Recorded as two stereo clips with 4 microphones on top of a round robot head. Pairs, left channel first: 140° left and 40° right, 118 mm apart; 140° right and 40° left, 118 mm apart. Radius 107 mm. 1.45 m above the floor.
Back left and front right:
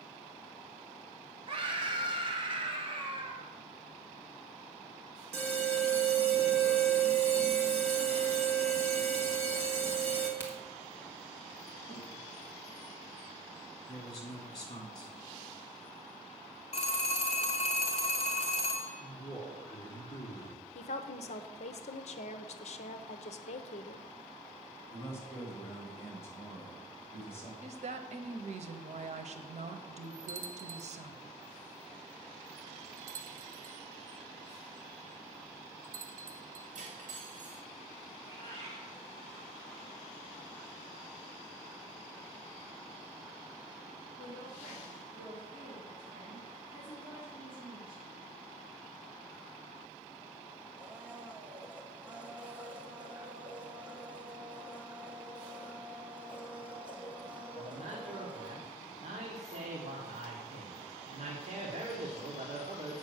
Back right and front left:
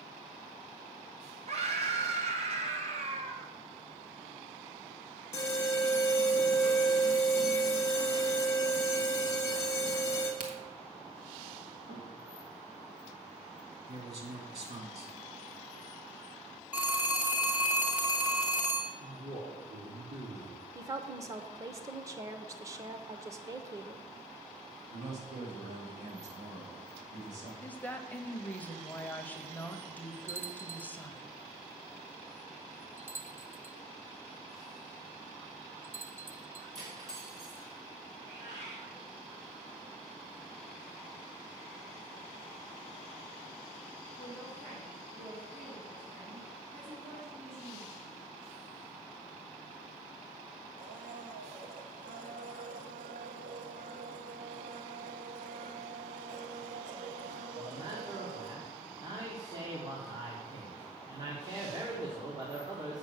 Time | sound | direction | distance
1.5 | a scream | 5° left | 1.7 m
5.3 | an alarm | 70° right | 1.1 m
10.4 | a crack | 30° left | 1.4 m
11.9 | a guitar | 35° left | 5 m
13.9 | a man speaking | 85° left | 2.5 m
16.7 | a phone ringing | 120° left | 0.5 m
19.0 | a man speaking | 80° left | 3.5 m
20.8 | a woman speaking | 105° left | 0.7 m
24.9 | a man speaking | 70° left | 3 m
27.6 | a woman speaking | 65° right | 1.0 m
30.3 | a bell | 30° right | 0.8 m
36.8 | cutlery clinking | 15° right | 3 m
38.2 | a cat meowing | 70° left | 3.5 m
44.2 | a woman speaking | 35° left | 4 m
50.8 | a blender | 40° left | 0.9 m
57.6 | a man speaking | 15° right | 1.7 m